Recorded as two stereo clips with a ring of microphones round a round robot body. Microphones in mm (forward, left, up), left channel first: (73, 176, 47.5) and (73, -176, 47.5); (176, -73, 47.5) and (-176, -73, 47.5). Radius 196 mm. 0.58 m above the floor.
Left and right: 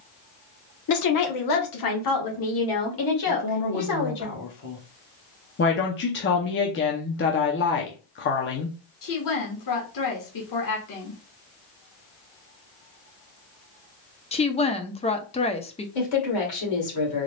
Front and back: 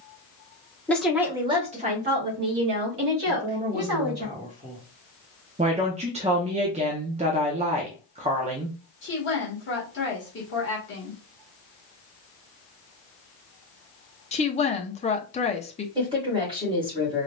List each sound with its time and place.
0.9 s a woman speaking: 85° left, 1.0 m; by 4.3 s 130° left, 2.5 m
3.3 s a woman speaking: 115° left, 1.3 m
5.6 s a woman speaking: 120° left, 0.7 m
9.0 s a woman speaking: 60° left, 1.6 m
14.3 s a woman speaking: 45° left, 0.7 m
15.9 s a woman speaking: 105° left, 2.5 m